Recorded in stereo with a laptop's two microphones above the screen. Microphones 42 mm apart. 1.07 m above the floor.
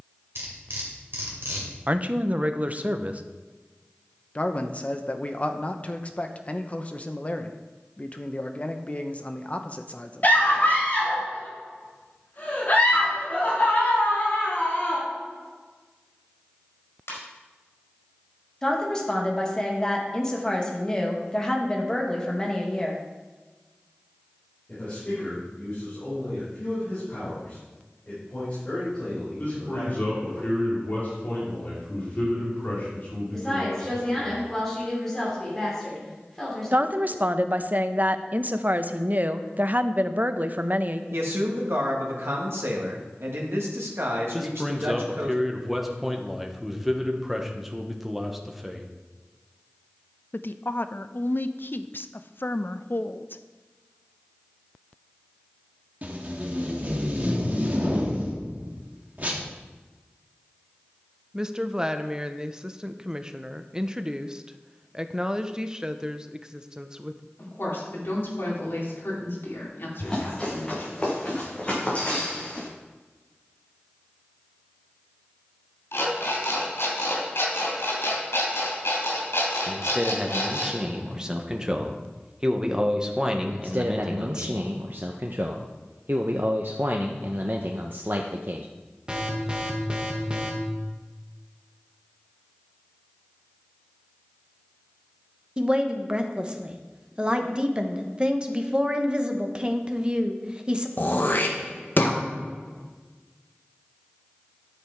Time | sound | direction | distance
0.3 | cutlery clinking | 65° right (ahead or behind) | 2.5 m
1.9 | a man speaking | 35° right (ahead or behind) | 0.6 m
4.3 | a man speaking | 30° left (ahead or behind) | 0.8 m
10.2 | a scream | 45° left (ahead or behind) | 2.5 m
17.1 | a ringtone | 90° left | 4 m
18.6 | a woman speaking | 15° left (ahead or behind) | 1.3 m
24.7 | a man speaking | 40° left (ahead or behind) | 3.5 m
29.4 | a man speaking | 45° left (ahead or behind) | 2.5 m
33.3 | a woman speaking | 10° left (ahead or behind) | 3.5 m
36.7 | a woman speaking | 45° right (ahead or behind) | 0.7 m
41.1 | a man speaking | 70° right (ahead or behind) | 1.5 m
44.3 | a man speaking | 5° right (ahead or behind) | 0.9 m
50.3 | a woman speaking | 55° left (ahead or behind) | 0.6 m
56.0 | tape being pulled | 40° right (ahead or behind) | 1.1 m
61.3 | a woman speaking | 15° right (ahead or behind) | 0.6 m
67.4 | a woman speaking | 70° left (ahead or behind) | 3 m
70.0 | running footsteps | 15° left (ahead or behind) | 4 m
75.9 | an alarm clock | 75° left (ahead or behind) | 3.5 m
79.7 | a man speaking | 15° right (ahead or behind) | 0.8 m
83.5 | a man speaking | 50° right (ahead or behind) | 0.6 m
89.1 | an alarm | 20° right (ahead or behind) | 1.1 m
95.6 | a woman speaking | 25° right (ahead or behind) | 0.8 m
101.0 | throat clearing | 55° left (ahead or behind) | 1.1 m